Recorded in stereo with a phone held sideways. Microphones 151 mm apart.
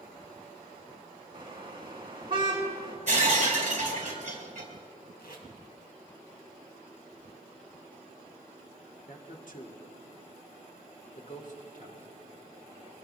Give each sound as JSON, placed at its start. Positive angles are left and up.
{"t": 1.3, "sound": "a car horn", "side_deg": -30, "distance_m": 3.5}
{"t": 3.1, "sound": "breaking glass", "side_deg": -50, "distance_m": 3.0}
{"t": 5.2, "sound": "tape being pulled", "side_deg": 85, "distance_m": 3.5}
{"t": 9.1, "sound": "a man speaking", "side_deg": 60, "distance_m": 2.0}